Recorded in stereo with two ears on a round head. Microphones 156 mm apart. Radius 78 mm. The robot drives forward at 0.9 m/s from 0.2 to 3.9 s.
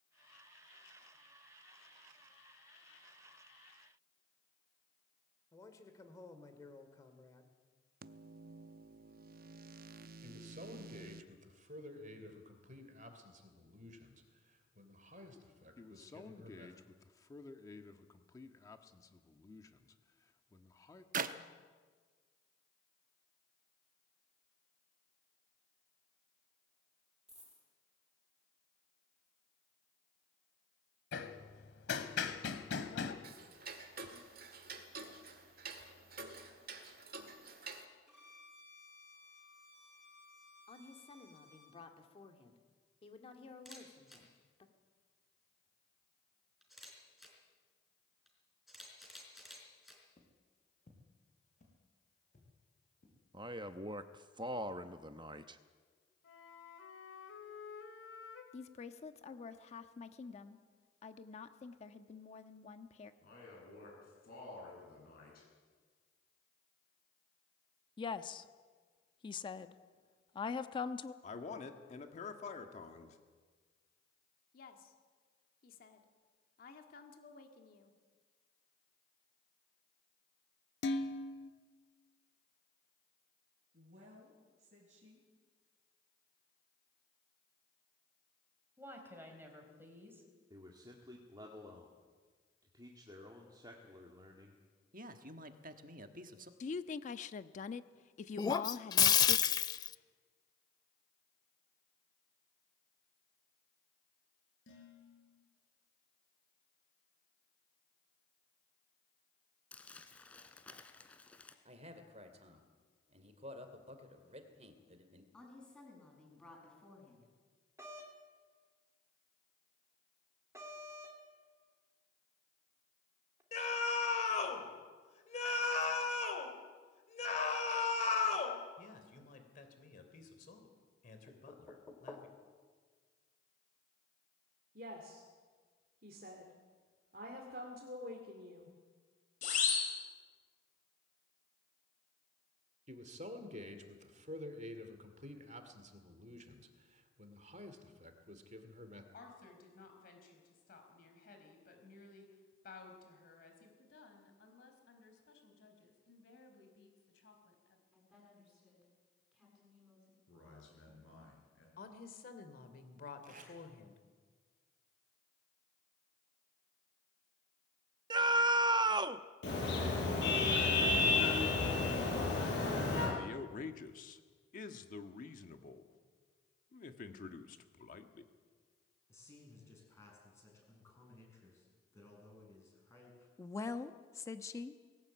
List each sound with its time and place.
5.5 s a man speaking: 20° left (ahead or behind), 2 m
8.0 s a microwave: 55° right (ahead or behind), 0.5 m
10.2 s a man speaking: 45° right (ahead or behind), 3 m
15.8 s a man speaking: 20° left (ahead or behind), 1.3 m
21.1 s a clap: 50° right (ahead or behind), 0.8 m
27.3 s a dropped coin: 5° right (ahead or behind), 7.5 m
31.1 s hammering: 70° left (ahead or behind), 1.6 m
33.2 s ticking: 55° right (ahead or behind), 1.8 m
38.1 s a violin: 5° right (ahead or behind), 6.5 m
40.7 s a woman speaking: 35° left (ahead or behind), 1.9 m
43.6 s a camera shutter: centre (ahead or behind), 4 m
50.2 s footsteps: 35° left (ahead or behind), 5 m; by 53.1 s 50° left (ahead or behind), 8.5 m
53.3 s a man speaking: 25° right (ahead or behind), 0.6 m
56.2 s a flute: 75° left (ahead or behind), 2 m
58.5 s a woman speaking: 40° left (ahead or behind), 1.1 m
63.2 s a man speaking: 55° left (ahead or behind), 9.5 m
68.0 s a woman speaking: 25° left (ahead or behind), 0.8 m
71.2 s a man speaking: 40° left (ahead or behind), 1.7 m
74.5 s a woman speaking: 55° left (ahead or behind), 2 m
80.8 s dishes clattering: 65° left (ahead or behind), 1.2 m
83.7 s a woman speaking: 45° right (ahead or behind), 4 m
88.8 s a woman speaking: 15° right (ahead or behind), 3.5 m
90.5 s a man speaking: 25° right (ahead or behind), 1.8 m
94.9 s a man speaking: 50° right (ahead or behind), 1.4 m
96.6 s a woman speaking: 45° left (ahead or behind), 0.7 m
98.4 s breaking glass: 25° left (ahead or behind), 0.5 m
104.7 s dishes clattering: 80° left, 9.5 m
109.7 s crumpling: 10° left (ahead or behind), 1.4 m
111.7 s a man speaking: 40° right (ahead or behind), 2.5 m
115.3 s a woman speaking: 5° left (ahead or behind), 6 m
117.8 s a doorbell: 15° right (ahead or behind), 2.5 m
123.5 s a scream: 40° left (ahead or behind), 3.5 m
128.8 s a man speaking: 50° left (ahead or behind), 3 m
131.3 s knocking: 15° left (ahead or behind), 2 m
134.8 s a woman speaking: 55° right (ahead or behind), 2 m
139.4 s a siren: 50° left (ahead or behind), 4 m
142.9 s a man speaking: 40° right (ahead or behind), 2 m
149.1 s a woman speaking: 55° left (ahead or behind), 4.5 m
153.8 s a woman speaking: 75° left (ahead or behind), 4 m
157.9 s a woman speaking: centre (ahead or behind), 8.5 m
160.3 s a man speaking: 80° left, 8.5 m
161.8 s a woman speaking: 55° left (ahead or behind), 2.5 m
163.2 s tape being pulled: 45° right (ahead or behind), 3.5 m
168.1 s a scream: 25° right (ahead or behind), 0.7 m
169.4 s a car horn: 70° left (ahead or behind), 7.5 m
173.2 s a man speaking: 50° left (ahead or behind), 1.4 m
179.1 s a man speaking: 15° left (ahead or behind), 6.5 m
183.4 s a woman speaking: 15° left (ahead or behind), 0.9 m